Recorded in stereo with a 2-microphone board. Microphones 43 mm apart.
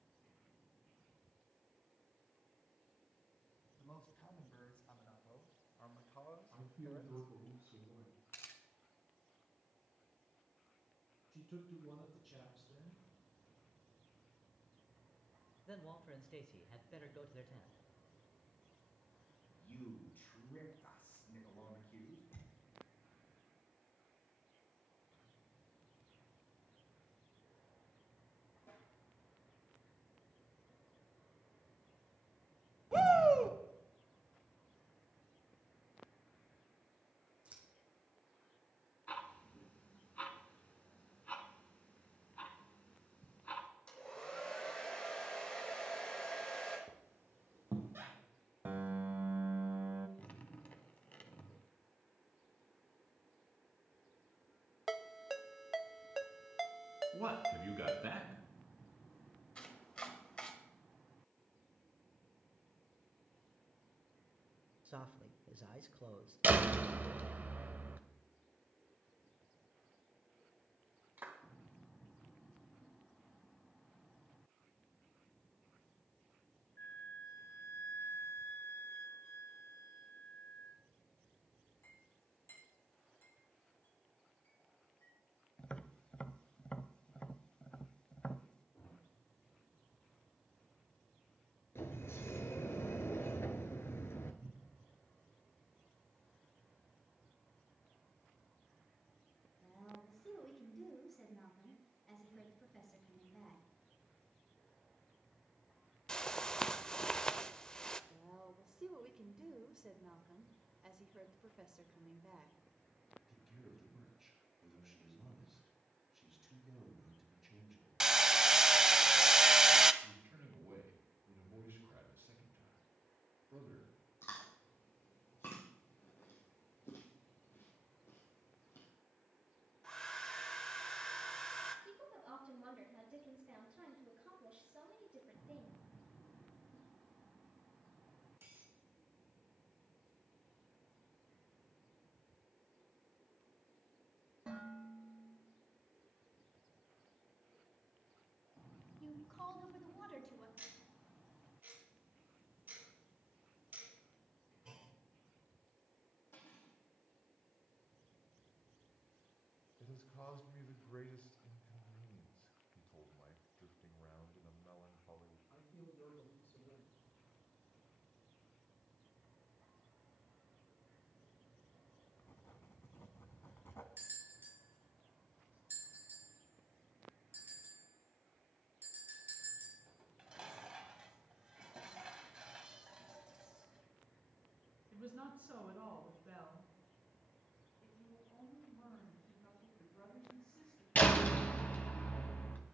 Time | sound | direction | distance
3.8 | a man speaking | 30° left (ahead or behind) | 2.5 m
6.5 | a man speaking | 65° right (ahead or behind) | 3 m
8.3 | a camera shutter | 80° left | 1.5 m
11.3 | a man speaking | 5° right (ahead or behind) | 3 m
15.7 | a man speaking | 20° left (ahead or behind) | 1.0 m
19.5 | a man speaking | 50° left (ahead or behind) | 3.5 m
22.3 | a thud | 65° left (ahead or behind) | 7.5 m
28.7 | a snare drum | 65° left (ahead or behind) | 7 m
32.9 | a shout | 15° right (ahead or behind) | 1.5 m
37.5 | scissors | 35° right (ahead or behind) | 3.5 m
39.1 | ticking | 35° left (ahead or behind) | 1.5 m
43.9 | a hair dryer | 20° left (ahead or behind) | 5 m
46.9 | a squeak | 85° right | 3 m
48.6 | a piano | 45° right (ahead or behind) | 0.7 m
50.2 | dripping | 40° left (ahead or behind) | 1.2 m
54.9 | a ringtone | 5° right (ahead or behind) | 0.6 m
57.1 | a man speaking | 75° right (ahead or behind) | 3 m
59.5 | chopping | 25° left (ahead or behind) | 2.0 m
64.8 | a man speaking | 35° right (ahead or behind) | 1.0 m
66.4 | a door slam | 50° right (ahead or behind) | 0.9 m
71.2 | a clap | 55° right (ahead or behind) | 2.5 m
76.8 | a flute | 60° left (ahead or behind) | 0.9 m
81.8 | a clink | 80° left | 6.5 m
85.6 | tapping | 30° left (ahead or behind) | 0.5 m
88.7 | a thud | 50° left (ahead or behind) | 8.5 m
91.8 | a sliding door | 85° left | 1.1 m
94.4 | a cupboard door | 70° right (ahead or behind) | 2.5 m
99.6 | a woman speaking | 5° left (ahead or behind) | 5 m
106.1 | a whoosh | 20° left (ahead or behind) | 0.6 m
108.1 | a woman speaking | 15° right (ahead or behind) | 1.0 m
113.3 | a man speaking | 10° right (ahead or behind) | 6 m
118.0 | hammering | 10° right (ahead or behind) | 0.5 m
120.0 | a man speaking | 75° right (ahead or behind) | 6 m
124.2 | chewing | 75° left (ahead or behind) | 3 m
129.8 | a hair dryer | 20° left (ahead or behind) | 1.6 m
131.8 | a woman speaking | 35° right (ahead or behind) | 6 m
138.4 | a dropped coin | 85° right | 8 m
144.5 | dishes clattering | 25° right (ahead or behind) | 7.5 m
149.0 | a woman speaking | 10° left (ahead or behind) | 3 m
150.6 | ticking | 55° right (ahead or behind) | 4.5 m
154.7 | a clunk | 20° right (ahead or behind) | 1.4 m
156.3 | cutlery clinking | 75° left (ahead or behind) | 8.5 m
159.8 | a man speaking | 30° left (ahead or behind) | 1.4 m
165.5 | a man speaking | 65° left (ahead or behind) | 9 m
172.2 | writing | 75° left (ahead or behind) | 1.1 m
174.0 | a bell | 60° right (ahead or behind) | 6 m
179.9 | dishes clattering | 20° right (ahead or behind) | 1.4 m
184.9 | a woman speaking | 45° right (ahead or behind) | 4 m
187.8 | a woman speaking | 25° left (ahead or behind) | 5 m
190.9 | a door slam | 45° left (ahead or behind) | 2 m